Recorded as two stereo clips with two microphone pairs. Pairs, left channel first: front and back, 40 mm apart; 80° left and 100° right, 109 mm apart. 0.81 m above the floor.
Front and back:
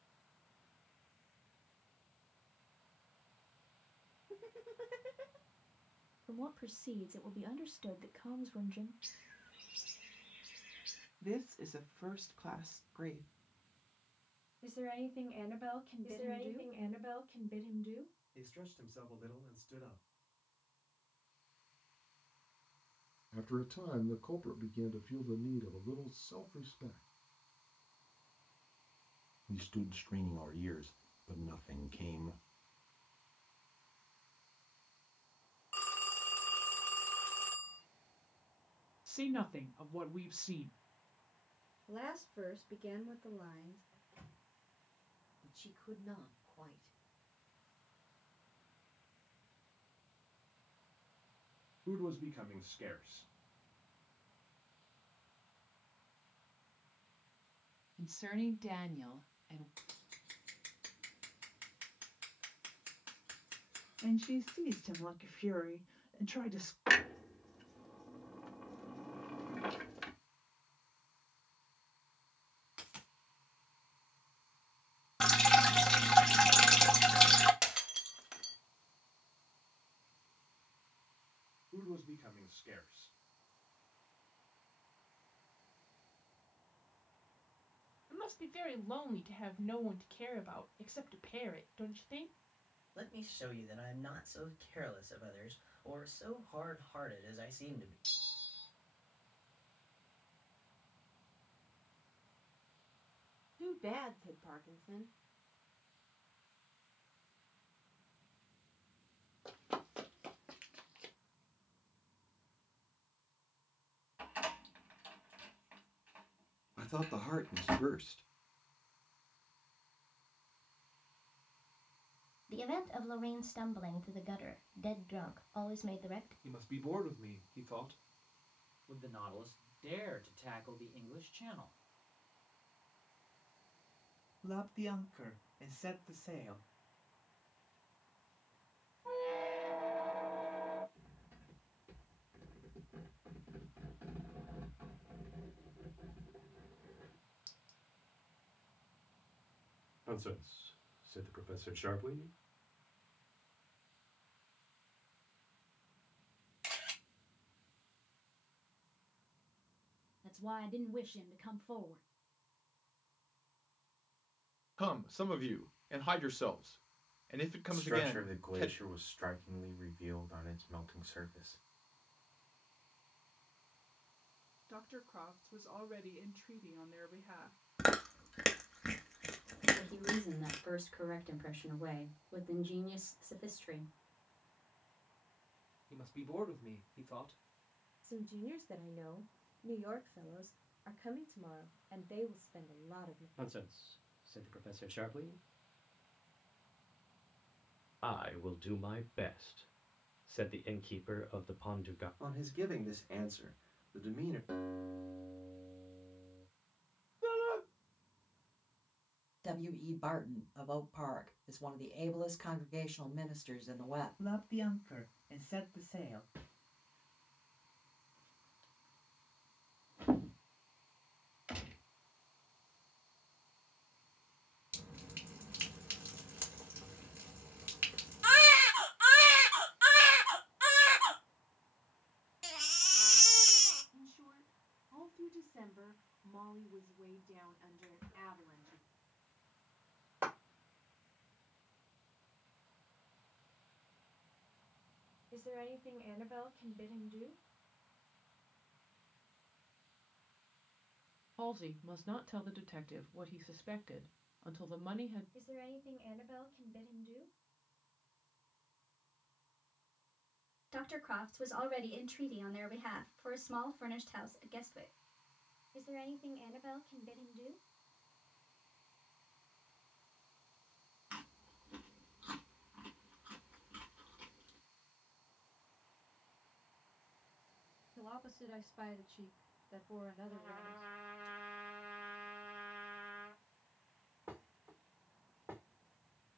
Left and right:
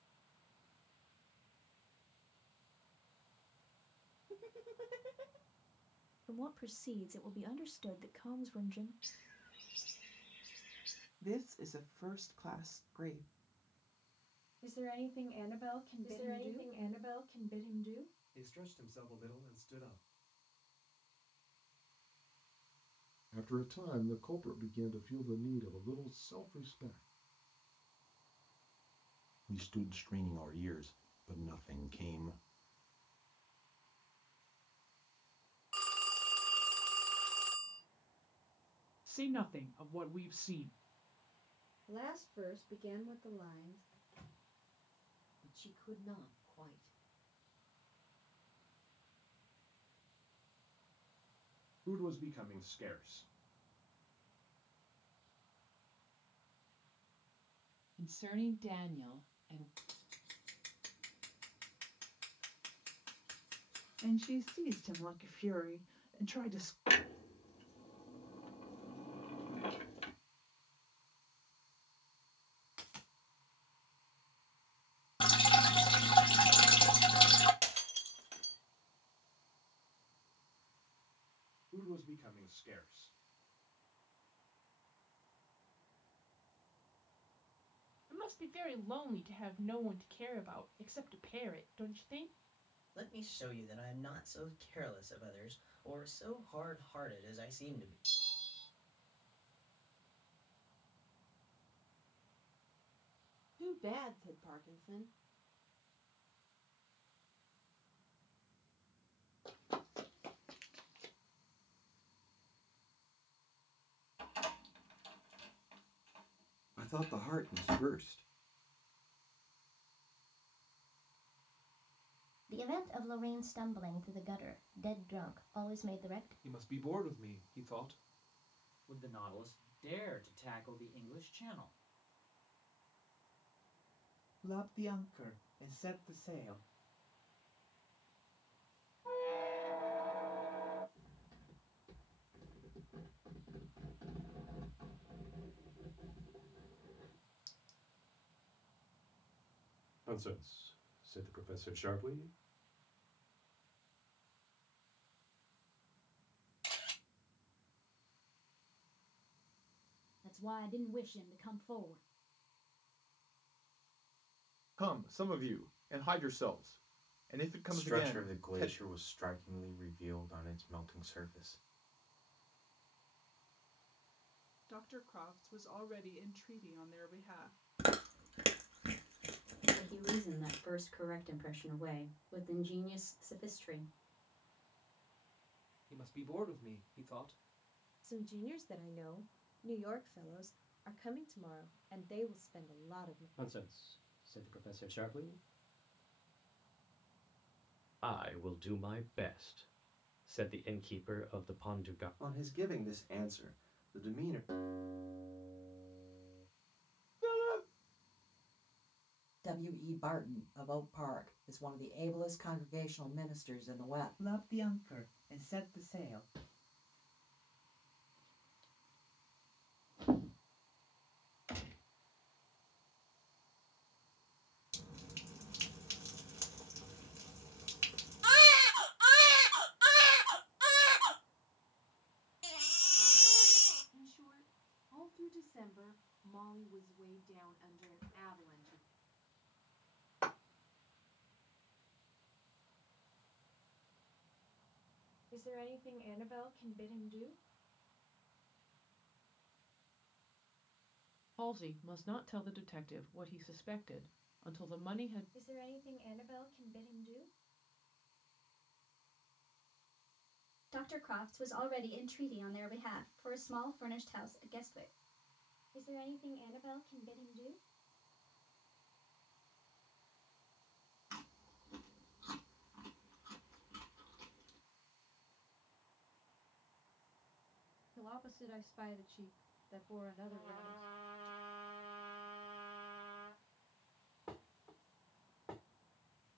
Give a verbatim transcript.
From what precedes, it will be understood that Combs Rungeon... This is a first-class grade. Is there anything Annabelle can bid him do? Is there anything Annabelle can bid him do? He stretched himself a little and stood up. After a time, the culprit began to feel the need of a little self-respect. We stood straining our ears, but nothing came. Say nothing of what we've seen. The last verse began with the lines, but she could not quite. Food was becoming scarce. Concerning Daniel and... And she seized him like a fury and tried to... Food was becoming scarce. It must be very lonely to have no one to care about, except a parrot, don't you think? Let me show you that I am not so careless of others, or so hard-hearted as I seem to be. Too bad, said Parkinson. I thought the heart must burst. The event of Lorraine stumbling to the gutter, dead drunk, always made the wreck. He must be bored with me, he thought. Would the Nautilus dare to tackle the English Channel? Pull up the anchor and set the sail. Nonsense, said the professor sharply. That's why I didn't wish him to come forward. Come, some of you, and hide yourselves. And if it comes again... The structure of the glacier was strikingly revealed on its melting surface. Doctor Crofts was already entreating on their behalf. But he reasoned that first correct impression away with ingenious sophistry. He must be bored with me, he thought. Some juniors that I know, New York fellows, are coming tomorrow, and they will spend a lot of money. Nonsense, said the professor sharply. I will do my best, said the innkeeper of the Pont du Gard. On his giving this answer, the demeanor... W E Barton of Oak Park is one of the ablest congregational ministers in the West. Pull up the anchor and set the sail. In short, all through December, Molly was weighed down under an avalanche of Is there anything Annabelle can bid him do? Halsey must not tell the detective what he suspected until the money had... Is there anything Annabelle can bid him do? Doctor Crofts was already entreating on their behalf for a small furnished house at Guestwick. Is there anything Annabelle can bid him do? Till opposite I spied a cheek that bore another rose.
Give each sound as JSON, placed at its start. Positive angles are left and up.
{"t": 4.3, "sound": "laughter", "azimuth_deg": -130, "distance_m": 0.6}
{"t": 6.3, "sound": "a woman speaking", "azimuth_deg": 160, "distance_m": 0.6}
{"t": 9.0, "sound": "a bird", "azimuth_deg": 145, "distance_m": 0.6}
{"t": 11.2, "sound": "a woman speaking", "azimuth_deg": -150, "distance_m": 0.8}
{"t": 14.6, "sound": "a woman speaking", "azimuth_deg": 130, "distance_m": 1.6}
{"t": 16.0, "sound": "a woman speaking", "azimuth_deg": -160, "distance_m": 1.2}
{"t": 18.3, "sound": "a man speaking", "azimuth_deg": 150, "distance_m": 2.0}
{"t": 23.3, "sound": "a man speaking", "azimuth_deg": 10, "distance_m": 1.1}
{"t": 29.5, "sound": "a man speaking", "azimuth_deg": 0, "distance_m": 0.8}
{"t": 35.7, "sound": "a phone ringing", "azimuth_deg": 0, "distance_m": 0.5}
{"t": 39.1, "sound": "a woman speaking", "azimuth_deg": -150, "distance_m": 0.7}
{"t": 41.9, "sound": "a woman speaking", "azimuth_deg": -115, "distance_m": 0.8}
{"t": 43.9, "sound": "a microwave", "azimuth_deg": 150, "distance_m": 1.1}
{"t": 45.4, "sound": "a woman speaking", "azimuth_deg": 90, "distance_m": 1.1}
{"t": 51.9, "sound": "a man speaking", "azimuth_deg": -170, "distance_m": 0.9}
{"t": 58.0, "sound": "a woman speaking", "azimuth_deg": -95, "distance_m": 0.7}
{"t": 59.8, "sound": "scissors", "azimuth_deg": 150, "distance_m": 1.6}
{"t": 64.0, "sound": "a woman speaking", "azimuth_deg": -5, "distance_m": 0.9}
{"t": 66.9, "sound": "a clunk", "azimuth_deg": 90, "distance_m": 0.5}
{"t": 72.8, "sound": "a dropped coin", "azimuth_deg": -170, "distance_m": 0.8}
{"t": 75.2, "sound": "dripping", "azimuth_deg": 75, "distance_m": 0.5}
{"t": 77.6, "sound": "breaking glass", "azimuth_deg": -100, "distance_m": 0.6}
{"t": 81.7, "sound": "a man speaking", "azimuth_deg": 180, "distance_m": 1.7}
{"t": 88.1, "sound": "a woman speaking", "azimuth_deg": -30, "distance_m": 0.8}
{"t": 93.0, "sound": "a man speaking", "azimuth_deg": 155, "distance_m": 2.0}
{"t": 98.0, "sound": "a bell", "azimuth_deg": 75, "distance_m": 0.8}
{"t": 103.6, "sound": "a woman speaking", "azimuth_deg": -135, "distance_m": 1.3}
{"t": 109.5, "sound": "running footsteps", "azimuth_deg": 115, "distance_m": 1.6}
{"t": 114.2, "sound": "a door slam", "azimuth_deg": -130, "distance_m": 1.1}
{"t": 116.8, "sound": "a man speaking", "azimuth_deg": 45, "distance_m": 0.6}
{"t": 122.5, "sound": "a woman speaking", "azimuth_deg": -45, "distance_m": 0.7}
{"t": 126.4, "sound": "a man speaking", "azimuth_deg": 170, "distance_m": 1.2}
{"t": 128.9, "sound": "a man speaking", "azimuth_deg": 140, "distance_m": 1.4}
{"t": 134.4, "sound": "a man speaking", "azimuth_deg": 95, "distance_m": 1.3}
{"t": 139.1, "sound": "a squeak", "azimuth_deg": 120, "distance_m": 0.7}
{"t": 140.9, "sound": "cutlery clinking", "azimuth_deg": -160, "distance_m": 1.3}
{"t": 147.5, "sound": "a clink", "azimuth_deg": 140, "distance_m": 0.6}
{"t": 150.1, "sound": "a man speaking", "azimuth_deg": -160, "distance_m": 1.3}
{"t": 156.6, "sound": "a camera shutter", "azimuth_deg": 110, "distance_m": 1.7}
{"t": 160.2, "sound": "a woman speaking", "azimuth_deg": 125, "distance_m": 0.7}
{"t": 164.8, "sound": "a man speaking", "azimuth_deg": -75, "distance_m": 0.6}
{"t": 167.7, "sound": "a man speaking", "azimuth_deg": 170, "distance_m": 2.0}
{"t": 174.7, "sound": "a woman speaking", "azimuth_deg": 165, "distance_m": 1.2}
{"t": 177.8, "sound": "chewing", "azimuth_deg": -75, "distance_m": 0.5}
{"t": 179.7, "sound": "a woman speaking", "azimuth_deg": 155, "distance_m": 2.0}
{"t": 185.9, "sound": "a man speaking", "azimuth_deg": 5, "distance_m": 0.9}
{"t": 188.0, "sound": "a woman speaking", "azimuth_deg": 160, "distance_m": 0.8}
{"t": 193.4, "sound": "a man speaking", "azimuth_deg": 120, "distance_m": 0.7}
{"t": 198.0, "sound": "a man speaking", "azimuth_deg": -20, "distance_m": 0.7}
{"t": 202.2, "sound": "a man speaking", "azimuth_deg": -170, "distance_m": 1.4}
{"t": 204.5, "sound": "a guitar", "azimuth_deg": -145, "distance_m": 1.0}
{"t": 207.2, "sound": "a shout", "azimuth_deg": 175, "distance_m": 1.2}
{"t": 209.4, "sound": "a woman speaking", "azimuth_deg": 75, "distance_m": 1.1}
{"t": 214.2, "sound": "a man speaking", "azimuth_deg": 25, "distance_m": 0.8}
{"t": 216.3, "sound": "a whoosh", "azimuth_deg": -150, "distance_m": 0.5}
{"t": 221.5, "sound": "a gunshot", "azimuth_deg": -155, "distance_m": 0.6}
{"t": 224.7, "sound": "dripping", "azimuth_deg": -170, "distance_m": 1.6}
{"t": 228.2, "sound": "a baby crying", "azimuth_deg": -155, "distance_m": 0.5}
{"t": 232.4, "sound": "a baby crying", "azimuth_deg": 95, "distance_m": 0.6}
{"t": 233.9, "sound": "a woman speaking", "azimuth_deg": 155, "distance_m": 1.9}
{"t": 237.8, "sound": "a splash", "azimuth_deg": -140, "distance_m": 1.4}
{"t": 240.2, "sound": "a clap", "azimuth_deg": 155, "distance_m": 1.9}
{"t": 245.3, "sound": "a woman speaking", "azimuth_deg": 145, "distance_m": 1.9}
{"t": 251.4, "sound": "a woman speaking", "azimuth_deg": 150, "distance_m": 0.6}
{"t": 255.3, "sound": "a woman speaking", "azimuth_deg": 165, "distance_m": 1.9}
{"t": 260.7, "sound": "a woman speaking", "azimuth_deg": 125, "distance_m": 1.9}
{"t": 265.7, "sound": "a woman speaking", "azimuth_deg": 110, "distance_m": 1.2}
{"t": 271.1, "sound": "chewing", "azimuth_deg": -155, "distance_m": 1.2}
{"t": 278.0, "sound": "a woman speaking", "azimuth_deg": -155, "distance_m": 1.0}
{"t": 280.3, "sound": "a trumpet", "azimuth_deg": -130, "distance_m": 1.4}
{"t": 284.3, "sound": "dishes clattering", "azimuth_deg": 170, "distance_m": 1.7}